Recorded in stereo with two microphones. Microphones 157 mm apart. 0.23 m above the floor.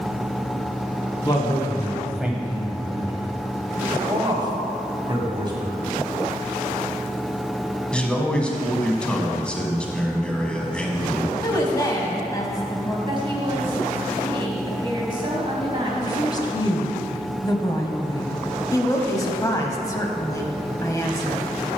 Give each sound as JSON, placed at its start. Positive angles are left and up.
{"t": 1.2, "sound": "a man speaking", "side_deg": 30, "distance_m": 1.6}
{"t": 3.8, "sound": "a man speaking", "side_deg": -30, "distance_m": 1.7}
{"t": 7.9, "sound": "a man speaking", "side_deg": 5, "distance_m": 1.3}
{"t": 11.4, "sound": "a woman speaking", "side_deg": 25, "distance_m": 1.5}
{"t": 13.1, "sound": "a woman speaking", "side_deg": -35, "distance_m": 1.8}
{"t": 16.0, "sound": "a woman speaking", "side_deg": 30, "distance_m": 1.0}
{"t": 18.7, "sound": "a woman speaking", "side_deg": 20, "distance_m": 1.0}